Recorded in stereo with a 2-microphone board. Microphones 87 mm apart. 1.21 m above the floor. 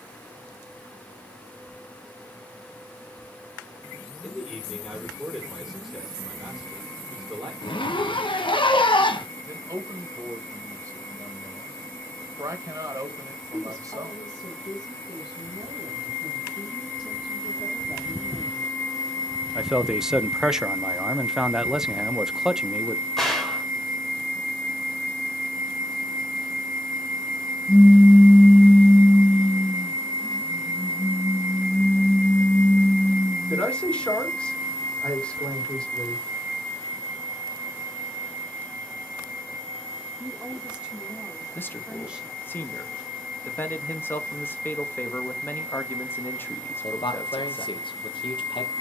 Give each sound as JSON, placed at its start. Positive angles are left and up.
{"t": 4.2, "sound": "a man speaking", "side_deg": 0, "distance_m": 4.0}
{"t": 7.6, "sound": "a zipper", "side_deg": 70, "distance_m": 1.0}
{"t": 9.5, "sound": "a man speaking", "side_deg": -40, "distance_m": 1.7}
{"t": 13.5, "sound": "a woman speaking", "side_deg": 65, "distance_m": 3.0}
{"t": 19.6, "sound": "a man speaking", "side_deg": -5, "distance_m": 0.5}
{"t": 23.2, "sound": "a gunshot", "side_deg": 5, "distance_m": 2.5}
{"t": 27.7, "sound": "a pop", "side_deg": 5, "distance_m": 0.5}
{"t": 33.5, "sound": "a man speaking", "side_deg": 10, "distance_m": 2.5}
{"t": 40.2, "sound": "a woman speaking", "side_deg": -10, "distance_m": 3.5}
{"t": 41.5, "sound": "a man speaking", "side_deg": 25, "distance_m": 1.3}
{"t": 46.8, "sound": "a man speaking", "side_deg": 75, "distance_m": 1.6}